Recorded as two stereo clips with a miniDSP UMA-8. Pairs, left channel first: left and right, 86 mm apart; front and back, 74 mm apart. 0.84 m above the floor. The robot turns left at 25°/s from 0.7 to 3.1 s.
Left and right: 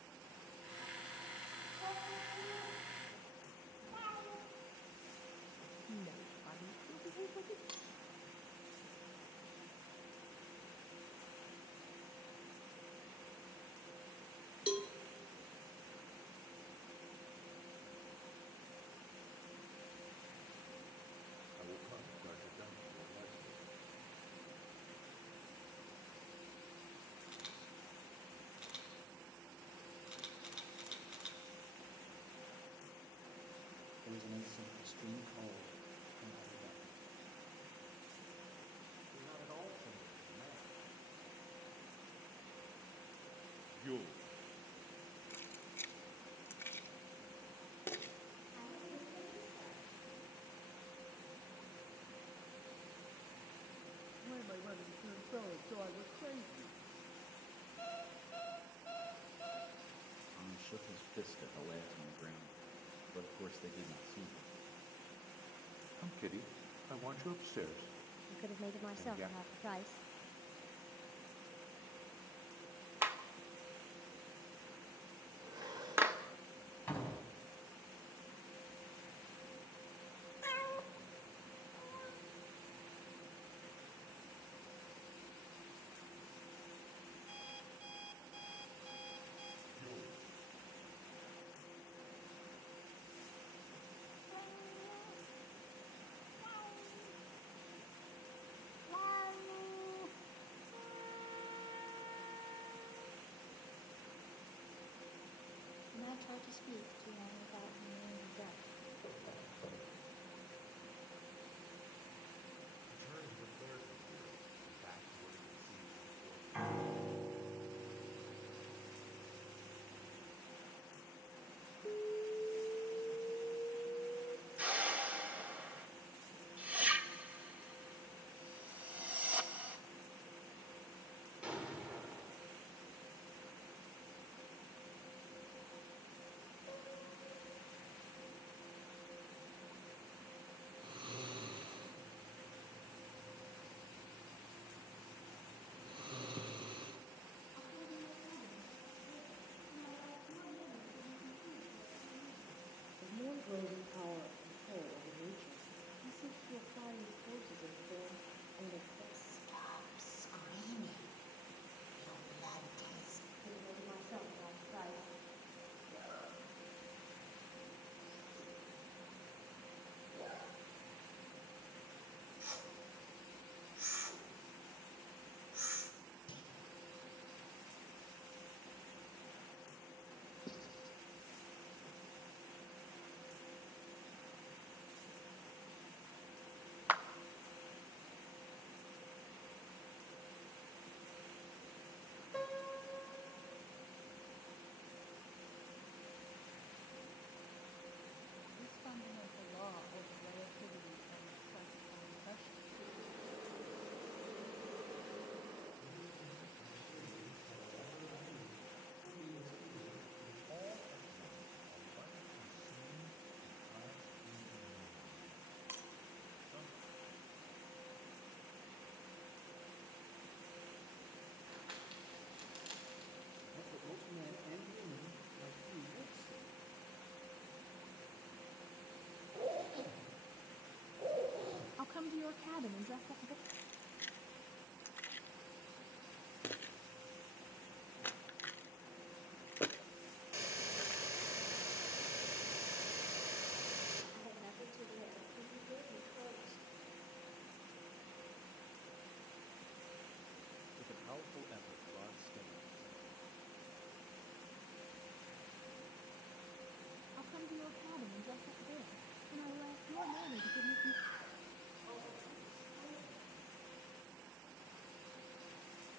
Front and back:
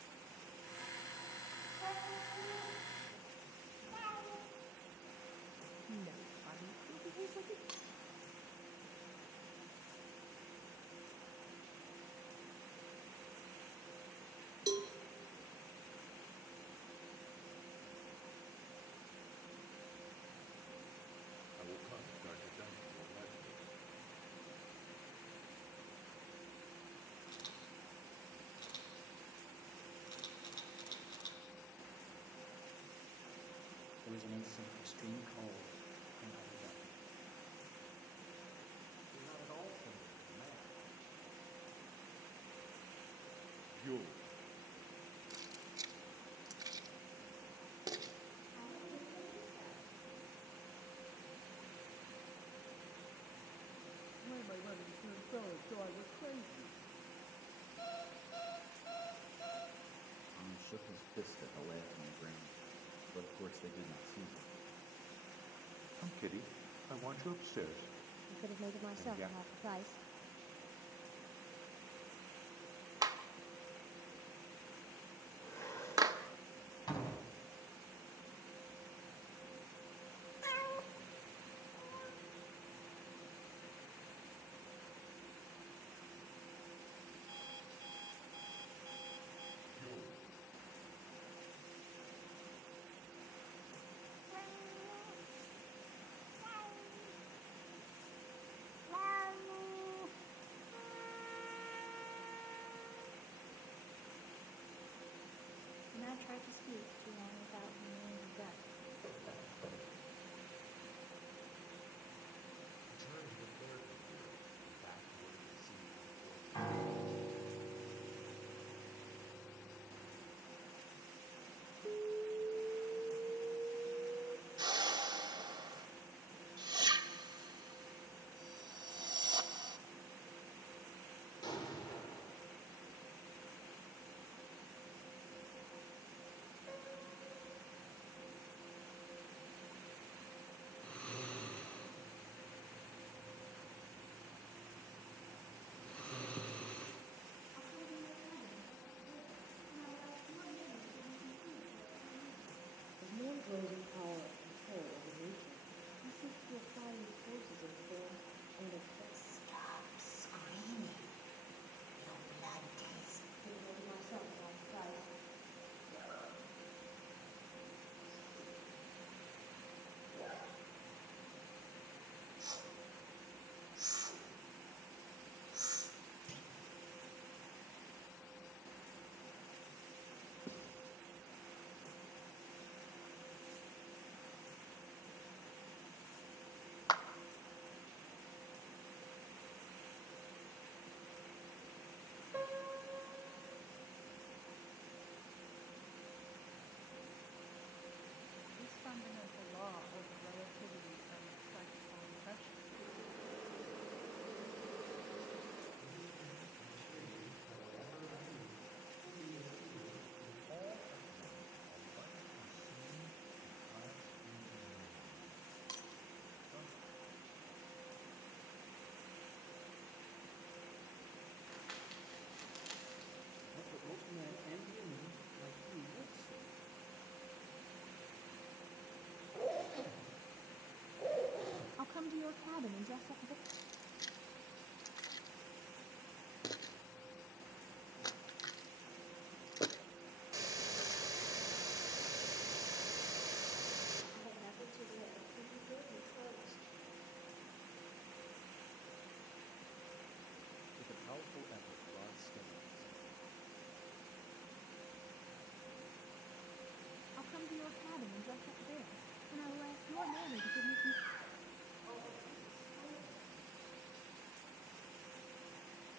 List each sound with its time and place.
1.8 s a cat meowing: 65° right, 3.5 m; by 4.3 s 100° right, 3.5 m
5.9 s a woman speaking: 135° left, 0.6 m
7.7 s breaking glass: 105° right, 3.5 m
14.7 s a cowbell: 165° right, 1.4 m
21.6 s a man speaking: 100° right, 1.9 m
27.3 s a camera shutter: 10° right, 3 m
34.0 s a man speaking: 100° right, 2.0 m
39.1 s a man speaking: 40° right, 2 m
43.7 s a man speaking: 155° right, 0.9 m
45.3 s keys jangling: 155° left, 1.1 m
48.5 s a woman speaking: 10° right, 9 m
54.2 s a man speaking: 25° right, 1.2 m
57.8 s an alarm clock: 20° left, 2 m
60.3 s a man speaking: 20° left, 1.2 m
66.0 s a man speaking: 140° right, 1.2 m
68.3 s a woman speaking: 175° left, 0.6 m
73.0 s a clap: 150° right, 1.1 m
75.4 s dishes clattering: 50° right, 2 m
76.9 s a door slam: 25° left, 4 m
80.4 s a cat meowing: 35° left, 1.0 m
87.3 s an alarm clock: 155° right, 1.5 m
89.7 s a man speaking: 85° right, 4 m
94.3 s a cat meowing: 115° left, 0.6 m
100.7 s a trumpet: 75° right, 1.6 m
105.9 s a woman speaking: 60° left, 2 m
109.0 s tapping: 85° left, 2.5 m
112.9 s a man speaking: 25° right, 3 m
116.5 s a piano: 15° right, 6.5 m
121.8 s an alarm: 125° left, 1.2 m
124.6 s a whoosh: 165° right, 1.0 m
131.4 s an explosion: 15° right, 2.5 m
136.7 s a piano: 90° left, 2.5 m
140.8 s snoring: 75° right, 2 m
147.6 s a woman speaking: 45° left, 9 m
153.0 s a woman speaking: 145° right, 1.8 m
159.1 s whispering: 45° left, 3.5 m
163.3 s a woman speaking: 20° right, 6 m
165.9 s a zipper: 75° right, 9.5 m
172.4 s a whoosh: 150° right, 2 m
176.3 s a clunk: 65° left, 4.5 m
180.5 s writing: 60° left, 2 m
186.9 s a clap: 20° right, 0.9 m
192.3 s a piano: 160° left, 0.5 m
198.6 s a woman speaking: 80° left, 1.2 m
202.7 s boiling: 75° right, 8.5 m
205.8 s a man speaking: 50° left, 8.5 m
210.5 s a man speaking: 130° right, 4 m
215.7 s breaking glass: 25° right, 1.9 m
221.5 s crumpling: 85° right, 5.5 m
223.5 s a man speaking: 95° right, 2.5 m
229.3 s a zipper: 80° right, 1.8 m
231.8 s a woman speaking: 155° right, 1.1 m
233.4 s keys jangling: 25° left, 0.5 m
240.3 s a hiss: 140° right, 3 m
244.1 s a woman speaking: 40° right, 3.5 m
250.8 s a man speaking: 15° right, 0.9 m
257.2 s a woman speaking: 75° right, 0.7 m
259.9 s a baby crying: 50° left, 6.5 m
261.9 s a man speaking: 80° right, 7.5 m